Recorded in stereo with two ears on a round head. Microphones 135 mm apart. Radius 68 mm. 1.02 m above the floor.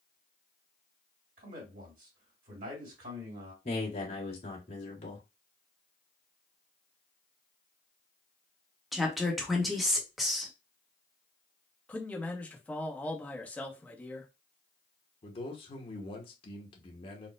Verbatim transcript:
Come at once, for night is coming on. Nay, then I was not miserable. Chapter twenty-six. Couldn't you manage to fall all by yourself, my dear? Were those whom we once deemed to be men of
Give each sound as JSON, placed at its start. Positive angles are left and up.
{"t": 1.4, "sound": "a man speaking", "side_deg": -65, "distance_m": 2.0}
{"t": 3.6, "sound": "a man speaking", "side_deg": 45, "distance_m": 2.0}
{"t": 8.9, "sound": "a woman speaking", "side_deg": 0, "distance_m": 1.1}
{"t": 11.9, "sound": "a man speaking", "side_deg": 10, "distance_m": 0.9}
{"t": 15.2, "sound": "a man speaking", "side_deg": 40, "distance_m": 1.0}